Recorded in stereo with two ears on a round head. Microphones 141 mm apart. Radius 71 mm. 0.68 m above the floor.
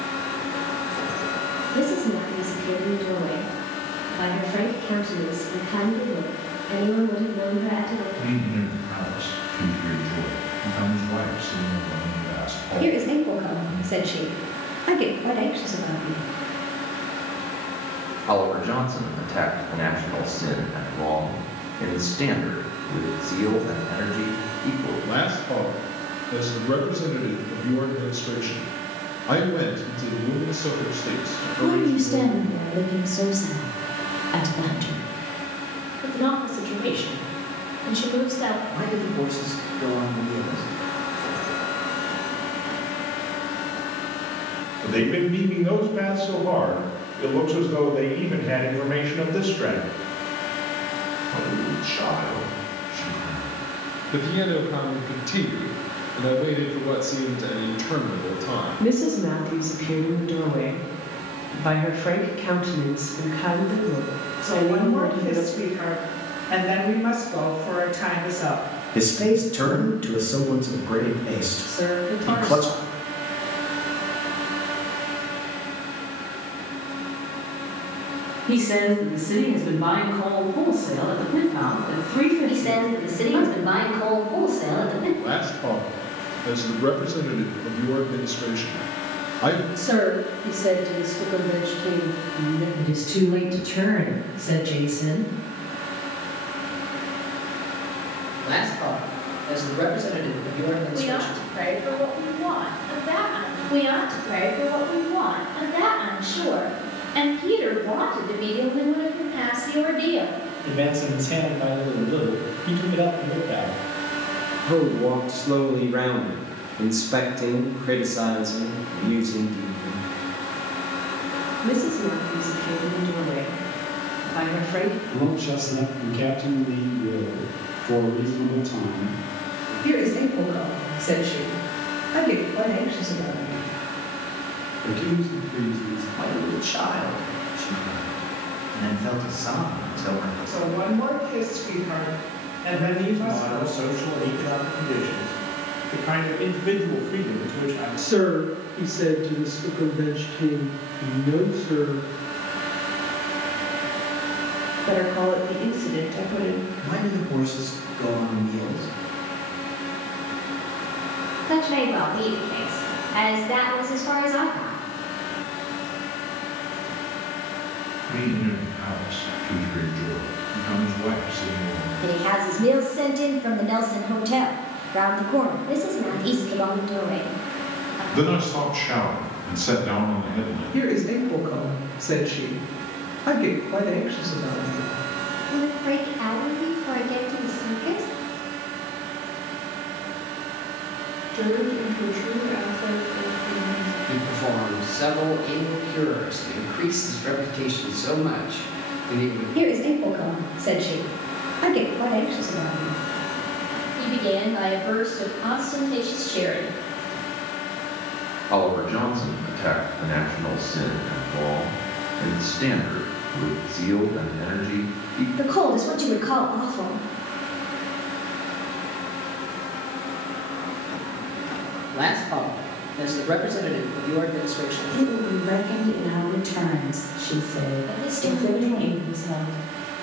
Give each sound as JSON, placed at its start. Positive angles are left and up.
{"t": 1.7, "sound": "a woman speaking", "side_deg": 20, "distance_m": 1.2}
{"t": 8.2, "sound": "a man speaking", "side_deg": 60, "distance_m": 1.9}
{"t": 12.8, "sound": "a woman speaking", "side_deg": -40, "distance_m": 0.6}
{"t": 18.3, "sound": "a man speaking", "side_deg": 15, "distance_m": 0.6}
{"t": 25.0, "sound": "a man speaking", "side_deg": 20, "distance_m": 0.7}
{"t": 31.6, "sound": "a woman speaking", "side_deg": 15, "distance_m": 0.7}
{"t": 36.0, "sound": "a woman speaking", "side_deg": 35, "distance_m": 1.0}
{"t": 38.7, "sound": "a man speaking", "side_deg": 60, "distance_m": 1.4}
{"t": 44.8, "sound": "a man speaking", "side_deg": 0, "distance_m": 0.9}
{"t": 51.3, "sound": "a man speaking", "side_deg": 35, "distance_m": 1.8}
{"t": 54.1, "sound": "a man speaking", "side_deg": 20, "distance_m": 0.6}
{"t": 58.8, "sound": "a woman speaking", "side_deg": 10, "distance_m": 0.7}
{"t": 64.4, "sound": "a woman speaking", "side_deg": 5, "distance_m": 1.1}
{"t": 69.0, "sound": "a man speaking", "side_deg": 10, "distance_m": 0.7}
{"t": 71.7, "sound": "a woman speaking", "side_deg": 50, "distance_m": 1.4}
{"t": 78.5, "sound": "a woman speaking", "side_deg": 45, "distance_m": 1.2}
{"t": 82.5, "sound": "a woman speaking", "side_deg": 45, "distance_m": 1.7}
{"t": 85.2, "sound": "a man speaking", "side_deg": 20, "distance_m": 0.5}
{"t": 89.8, "sound": "a woman speaking", "side_deg": -20, "distance_m": 0.8}
{"t": 92.8, "sound": "a woman speaking", "side_deg": 50, "distance_m": 1.3}
{"t": 98.4, "sound": "a man speaking", "side_deg": 35, "distance_m": 1.9}
{"t": 100.9, "sound": "a woman speaking", "side_deg": 10, "distance_m": 1.1}
{"t": 103.7, "sound": "a woman speaking", "side_deg": -25, "distance_m": 0.7}
{"t": 110.7, "sound": "a man speaking", "side_deg": -35, "distance_m": 0.9}
{"t": 114.7, "sound": "a man speaking", "side_deg": -20, "distance_m": 0.5}
{"t": 121.6, "sound": "a woman speaking", "side_deg": 10, "distance_m": 0.7}
{"t": 125.1, "sound": "a man speaking", "side_deg": 45, "distance_m": 1.8}
{"t": 129.8, "sound": "a woman speaking", "side_deg": 55, "distance_m": 1.7}
{"t": 134.8, "sound": "a man speaking", "side_deg": 5, "distance_m": 1.1}
{"t": 136.2, "sound": "a man speaking", "side_deg": 15, "distance_m": 1.4}
{"t": 140.5, "sound": "a woman speaking", "side_deg": -30, "distance_m": 1.0}
{"t": 142.7, "sound": "a man speaking", "side_deg": 60, "distance_m": 1.3}
{"t": 148.0, "sound": "a woman speaking", "side_deg": -30, "distance_m": 1.3}
{"t": 154.9, "sound": "a woman speaking", "side_deg": 50, "distance_m": 1.6}
{"t": 156.8, "sound": "a man speaking", "side_deg": 45, "distance_m": 1.2}
{"t": 161.5, "sound": "a woman speaking", "side_deg": 15, "distance_m": 1.0}
{"t": 168.1, "sound": "a man speaking", "side_deg": 5, "distance_m": 1.3}
{"t": 172.0, "sound": "a woman speaking", "side_deg": -35, "distance_m": 0.6}
{"t": 175.7, "sound": "a woman speaking", "side_deg": 0, "distance_m": 0.7}
{"t": 178.1, "sound": "a man speaking", "side_deg": 5, "distance_m": 1.4}
{"t": 180.7, "sound": "a woman speaking", "side_deg": 20, "distance_m": 0.9}
{"t": 185.5, "sound": "a woman speaking", "side_deg": -20, "distance_m": 0.6}
{"t": 191.3, "sound": "a woman speaking", "side_deg": -50, "distance_m": 0.8}
{"t": 194.1, "sound": "a man speaking", "side_deg": 10, "distance_m": 1.0}
{"t": 199.6, "sound": "a woman speaking", "side_deg": -35, "distance_m": 0.8}
{"t": 204.0, "sound": "a woman speaking", "side_deg": 50, "distance_m": 1.5}
{"t": 208.5, "sound": "a man speaking", "side_deg": 10, "distance_m": 0.7}
{"t": 215.4, "sound": "a woman speaking", "side_deg": 35, "distance_m": 1.4}
{"t": 221.9, "sound": "a man speaking", "side_deg": -10, "distance_m": 0.6}
{"t": 224.9, "sound": "a woman speaking", "side_deg": 40, "distance_m": 1.9}
{"t": 227.9, "sound": "a woman speaking", "side_deg": 10, "distance_m": 0.7}